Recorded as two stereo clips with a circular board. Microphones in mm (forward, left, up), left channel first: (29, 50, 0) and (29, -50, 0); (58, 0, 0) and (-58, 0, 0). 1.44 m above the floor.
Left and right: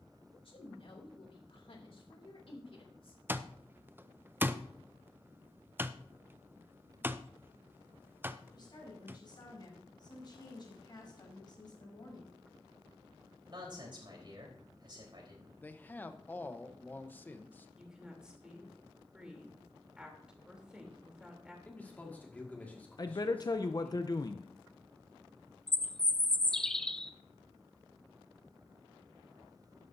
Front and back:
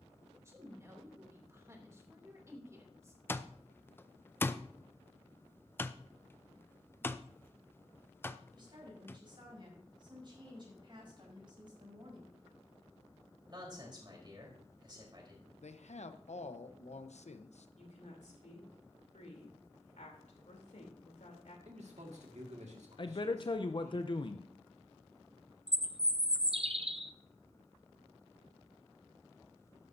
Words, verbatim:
Don't you know you will be punished for your impudence? She started when she saw him. Some change had passed on him since the morning. Nonsense, my dear, as if I didn't. They have all long since. You cannot speak, breathe, act, or think without acting. In response to Gilgamesh's question, I'd better tell you what they're doing.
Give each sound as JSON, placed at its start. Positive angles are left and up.
{"t": 0.3, "sound": "a woman speaking", "azimuth_deg": 115, "distance_m": 2.5}
{"t": 3.3, "sound": "an alarm clock", "azimuth_deg": -50, "distance_m": 0.5}
{"t": 8.5, "sound": "a woman speaking", "azimuth_deg": 135, "distance_m": 5.5}
{"t": 13.5, "sound": "a man speaking", "azimuth_deg": -130, "distance_m": 4.0}
{"t": 15.6, "sound": "a man speaking", "azimuth_deg": 20, "distance_m": 0.9}
{"t": 17.8, "sound": "a woman speaking", "azimuth_deg": -10, "distance_m": 3.0}
{"t": 21.6, "sound": "a man speaking", "azimuth_deg": 165, "distance_m": 2.0}
{"t": 23.0, "sound": "a man speaking", "azimuth_deg": 45, "distance_m": 0.7}
{"t": 25.7, "sound": "a bird", "azimuth_deg": 175, "distance_m": 0.6}